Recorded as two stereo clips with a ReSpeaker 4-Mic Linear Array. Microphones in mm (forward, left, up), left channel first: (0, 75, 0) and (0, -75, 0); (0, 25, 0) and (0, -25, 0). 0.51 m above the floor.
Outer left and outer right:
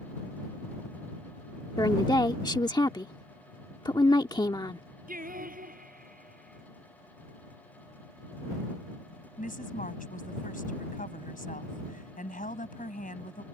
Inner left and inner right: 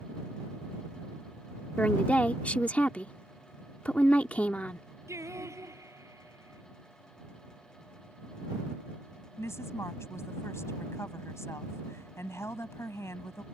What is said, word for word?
During the day, she was happy, but when night came on... Missus March was the first to recover herself, and held up her hand with a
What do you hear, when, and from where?
1.8 s a woman speaking: 30° left (ahead or behind)
5.1 s singing: 70° right (ahead or behind)
9.4 s a woman speaking: 65° left (ahead or behind)